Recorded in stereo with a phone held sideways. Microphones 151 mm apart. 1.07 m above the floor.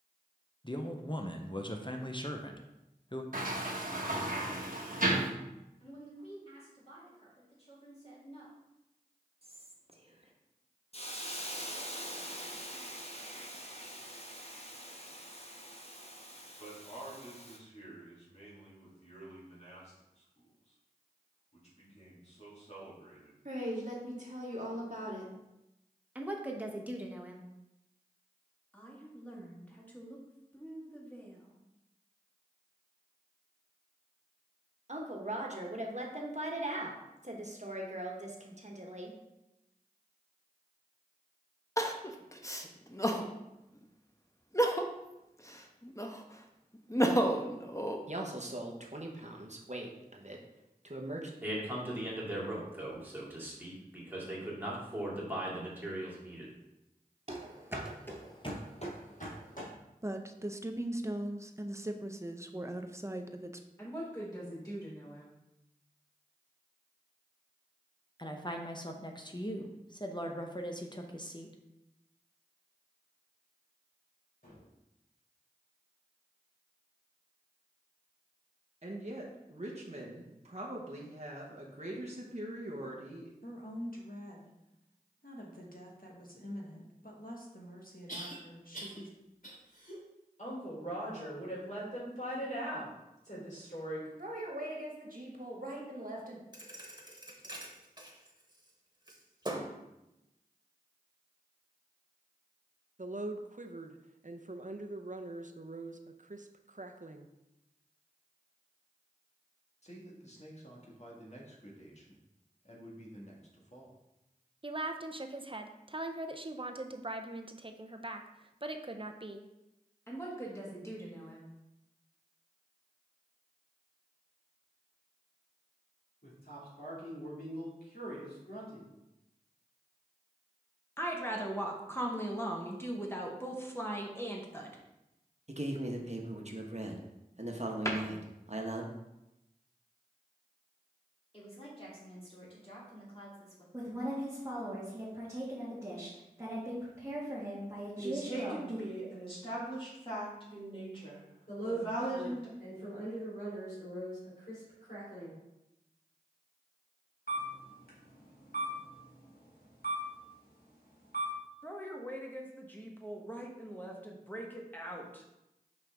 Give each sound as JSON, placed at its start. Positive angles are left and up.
{"t": 0.6, "sound": "a man speaking", "side_deg": 30, "distance_m": 0.6}
{"t": 3.3, "sound": "a sliding door", "side_deg": -65, "distance_m": 1.2}
{"t": 5.8, "sound": "a woman speaking", "side_deg": 45, "distance_m": 2.5}
{"t": 9.4, "sound": "whispering", "side_deg": -40, "distance_m": 1.0}
{"t": 10.9, "sound": "a hiss", "side_deg": 45, "distance_m": 0.7}
{"t": 16.6, "sound": "a man speaking", "side_deg": 45, "distance_m": 2.5}
{"t": 23.4, "sound": "a woman speaking", "side_deg": -55, "distance_m": 1.7}
{"t": 26.1, "sound": "a woman speaking", "side_deg": -10, "distance_m": 0.9}
{"t": 28.7, "sound": "a woman speaking", "side_deg": 10, "distance_m": 1.5}
{"t": 34.9, "sound": "a woman speaking", "side_deg": -50, "distance_m": 1.1}
{"t": 41.8, "sound": "crying", "side_deg": 20, "distance_m": 0.5}
{"t": 48.1, "sound": "a man speaking", "side_deg": -50, "distance_m": 0.9}
{"t": 51.4, "sound": "a man speaking", "side_deg": -10, "distance_m": 2.0}
{"t": 57.3, "sound": "running footsteps", "side_deg": -40, "distance_m": 1.3}
{"t": 60.0, "sound": "a woman speaking", "side_deg": -20, "distance_m": 0.5}
{"t": 63.8, "sound": "a woman speaking", "side_deg": 25, "distance_m": 3.0}
{"t": 68.2, "sound": "a woman speaking", "side_deg": 30, "distance_m": 0.6}
{"t": 74.4, "sound": "a gunshot", "side_deg": 70, "distance_m": 3.0}
{"t": 78.8, "sound": "a woman speaking", "side_deg": -45, "distance_m": 1.0}
{"t": 83.4, "sound": "a woman speaking", "side_deg": 70, "distance_m": 1.4}
{"t": 88.1, "sound": "a cough", "side_deg": 65, "distance_m": 3.5}
{"t": 90.4, "sound": "a woman speaking", "side_deg": 50, "distance_m": 3.5}
{"t": 94.2, "sound": "a woman speaking", "side_deg": -65, "distance_m": 1.7}
{"t": 96.5, "sound": "a thud", "side_deg": -30, "distance_m": 0.9}
{"t": 103.0, "sound": "a woman speaking", "side_deg": -55, "distance_m": 0.5}
{"t": 109.8, "sound": "a man speaking", "side_deg": 50, "distance_m": 1.4}
{"t": 114.6, "sound": "a woman speaking", "side_deg": -35, "distance_m": 0.5}
{"t": 120.1, "sound": "a woman speaking", "side_deg": 20, "distance_m": 1.6}
{"t": 126.2, "sound": "a man speaking", "side_deg": 80, "distance_m": 2.5}
{"t": 131.0, "sound": "a woman speaking", "side_deg": 15, "distance_m": 0.9}
{"t": 135.5, "sound": "a man speaking", "side_deg": -50, "distance_m": 0.9}
{"t": 137.8, "sound": "a cupboard door", "side_deg": 20, "distance_m": 0.7}
{"t": 141.3, "sound": "a woman speaking", "side_deg": 40, "distance_m": 2.0}
{"t": 143.7, "sound": "a woman speaking", "side_deg": -15, "distance_m": 1.7}
{"t": 148.0, "sound": "a woman speaking", "side_deg": 35, "distance_m": 2.0}
{"t": 151.5, "sound": "a woman speaking", "side_deg": 75, "distance_m": 3.5}
{"t": 157.3, "sound": "a camera shutter", "side_deg": 80, "distance_m": 1.8}
{"t": 161.6, "sound": "a woman speaking", "side_deg": 10, "distance_m": 1.0}